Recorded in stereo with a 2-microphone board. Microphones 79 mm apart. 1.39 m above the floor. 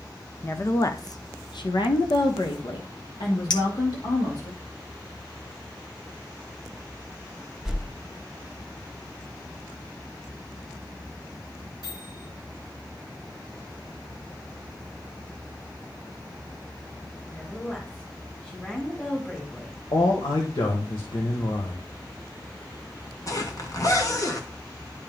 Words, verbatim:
Nevertheless, she rang the bell bravely and was welcomed almost with Nevertheless, she rang the bell bravely. All I've done has been in line.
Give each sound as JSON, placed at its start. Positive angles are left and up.
{"t": 0.4, "sound": "a woman speaking", "side_deg": 30, "distance_m": 0.9}
{"t": 3.5, "sound": "a clink", "side_deg": 60, "distance_m": 0.9}
{"t": 7.7, "sound": "a whoosh", "side_deg": -5, "distance_m": 0.8}
{"t": 11.8, "sound": "a microwave", "side_deg": 70, "distance_m": 5.5}
{"t": 17.3, "sound": "a woman speaking", "side_deg": 20, "distance_m": 2.5}
{"t": 19.9, "sound": "a man speaking", "side_deg": 70, "distance_m": 1.4}
{"t": 23.3, "sound": "a zipper", "side_deg": 45, "distance_m": 1.1}